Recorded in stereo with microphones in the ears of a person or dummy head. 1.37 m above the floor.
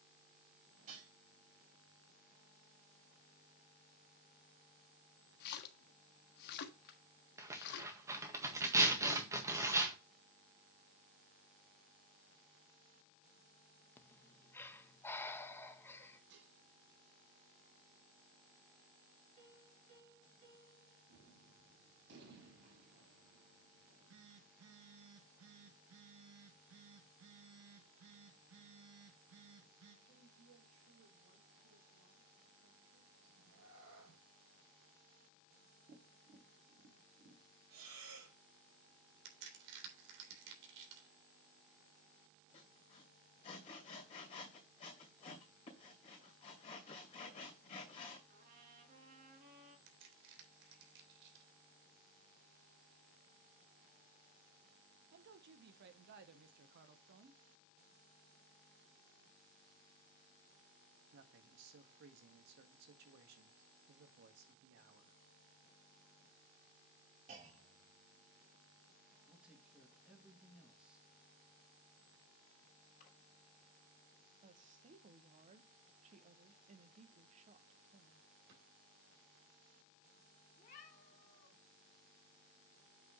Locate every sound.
0.8 s a whoosh: 45° right (ahead or behind), 5 m
5.4 s a splash: 60° left (ahead or behind), 1.3 m
7.4 s tearing paper: 15° right (ahead or behind), 1.6 m
14.0 s breathing: 10° left (ahead or behind), 1.0 m
16.3 s dishes clattering: 65° right (ahead or behind), 3 m
19.4 s a piano: 45° right (ahead or behind), 5 m
21.1 s a gunshot: 65° right (ahead or behind), 5 m
23.8 s a phone buzzing: 70° right (ahead or behind), 5 m
30.1 s a woman speaking: 80° right, 1.8 m
33.2 s a cat meowing: 80° right, 5.5 m
35.9 s tapping: 35° right (ahead or behind), 2 m
37.7 s breathing: 80° right, 3.5 m
39.2 s a crack: 70° right (ahead or behind), 3.5 m
42.5 s sawing: 35° left (ahead or behind), 2.5 m
48.3 s a trumpet: 50° right (ahead or behind), 5.5 m
49.9 s a crack: 65° right (ahead or behind), 3 m
55.1 s a man speaking: 60° right (ahead or behind), 0.9 m
61.1 s a man speaking: 60° right (ahead or behind), 1.6 m
67.3 s a clunk: 35° right (ahead or behind), 1.9 m
69.3 s a man speaking: 5° right (ahead or behind), 2 m
73.0 s a splash: 45° left (ahead or behind), 3 m
74.4 s a woman speaking: 40° right (ahead or behind), 1.2 m
78.5 s a drawer: 65° right (ahead or behind), 4 m
80.6 s a cat meowing: 45° left (ahead or behind), 3.5 m